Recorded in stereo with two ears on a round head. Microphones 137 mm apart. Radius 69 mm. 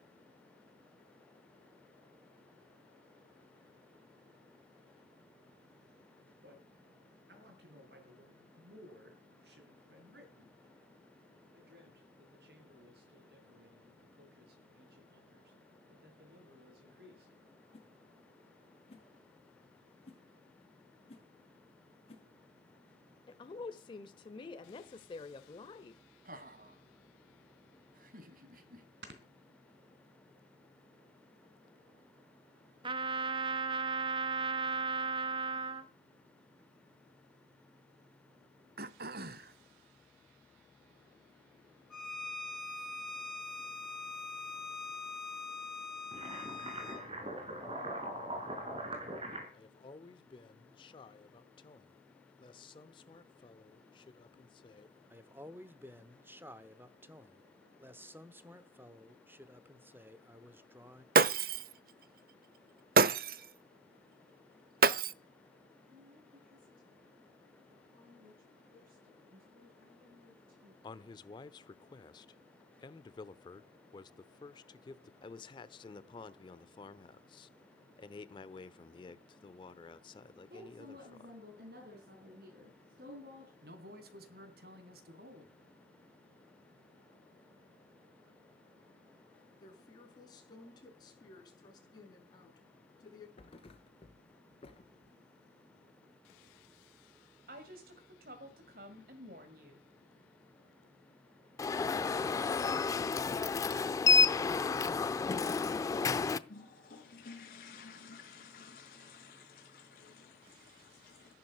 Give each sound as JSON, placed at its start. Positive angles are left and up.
{"t": 6.4, "sound": "a man speaking", "side_deg": -70, "distance_m": 8.0}
{"t": 11.5, "sound": "a man speaking", "side_deg": -70, "distance_m": 7.5}
{"t": 17.7, "sound": "a whoosh", "side_deg": 40, "distance_m": 6.0}
{"t": 23.3, "sound": "a woman speaking", "side_deg": 30, "distance_m": 1.2}
{"t": 26.2, "sound": "laughter", "side_deg": -60, "distance_m": 2.5}
{"t": 29.0, "sound": "snoring", "side_deg": -80, "distance_m": 3.0}
{"t": 32.8, "sound": "a trumpet", "side_deg": -30, "distance_m": 0.9}
{"t": 38.8, "sound": "throat clearing", "side_deg": -65, "distance_m": 0.6}
{"t": 41.9, "sound": "a violin", "side_deg": 0, "distance_m": 5.0}
{"t": 46.1, "sound": "boiling", "side_deg": -35, "distance_m": 5.5}
{"t": 49.5, "sound": "a man speaking", "side_deg": 30, "distance_m": 1.2}
{"t": 55.1, "sound": "a man speaking", "side_deg": -15, "distance_m": 1.1}
{"t": 61.1, "sound": "breaking glass", "side_deg": -60, "distance_m": 0.7}
{"t": 65.9, "sound": "a woman speaking", "side_deg": -60, "distance_m": 9.0}
{"t": 70.8, "sound": "a man speaking", "side_deg": 30, "distance_m": 0.9}
{"t": 75.2, "sound": "a man speaking", "side_deg": 30, "distance_m": 1.1}
{"t": 80.5, "sound": "a woman speaking", "side_deg": -65, "distance_m": 4.5}
{"t": 83.6, "sound": "a man speaking", "side_deg": -70, "distance_m": 3.0}
{"t": 89.6, "sound": "a woman speaking", "side_deg": 25, "distance_m": 6.5}
{"t": 93.4, "sound": "a thud", "side_deg": 35, "distance_m": 2.5}
{"t": 97.5, "sound": "a woman speaking", "side_deg": -65, "distance_m": 2.5}
{"t": 101.6, "sound": "an alarm", "side_deg": 20, "distance_m": 0.7}
{"t": 106.5, "sound": "a toilet flushing", "side_deg": 60, "distance_m": 4.5}